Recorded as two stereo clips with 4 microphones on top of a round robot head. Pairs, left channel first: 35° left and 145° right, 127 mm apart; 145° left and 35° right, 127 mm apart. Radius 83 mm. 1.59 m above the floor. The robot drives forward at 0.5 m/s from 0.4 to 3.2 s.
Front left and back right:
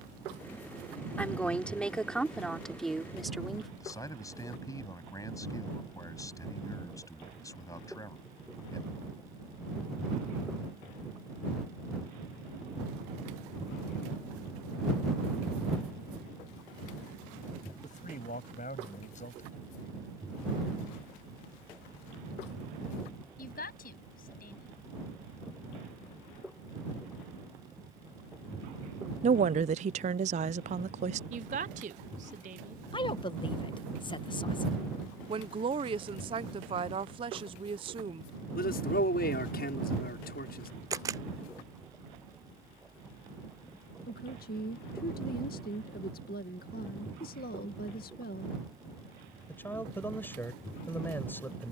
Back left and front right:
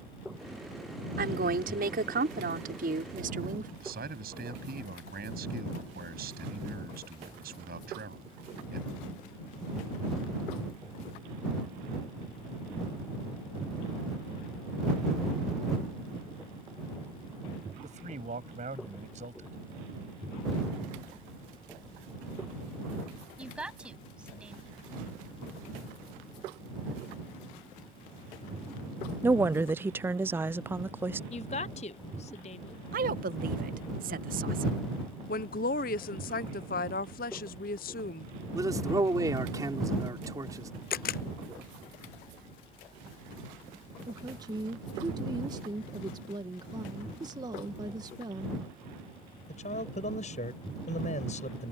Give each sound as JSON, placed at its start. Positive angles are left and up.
{"t": 1.2, "sound": "a woman speaking", "azimuth_deg": -45}
{"t": 3.8, "sound": "a man speaking", "azimuth_deg": -30}
{"t": 17.8, "sound": "a man speaking", "azimuth_deg": 0}
{"t": 23.4, "sound": "a woman speaking", "azimuth_deg": 50}
{"t": 29.2, "sound": "a woman speaking", "azimuth_deg": -110}
{"t": 31.3, "sound": "a woman speaking", "azimuth_deg": -175}
{"t": 32.9, "sound": "a woman speaking", "azimuth_deg": -20}
{"t": 35.3, "sound": "a woman speaking", "azimuth_deg": 160}
{"t": 38.5, "sound": "a man speaking", "azimuth_deg": 30}
{"t": 40.9, "sound": "a camera shutter", "azimuth_deg": 150}
{"t": 44.1, "sound": "a woman speaking", "azimuth_deg": 25}
{"t": 49.5, "sound": "a man speaking", "azimuth_deg": 110}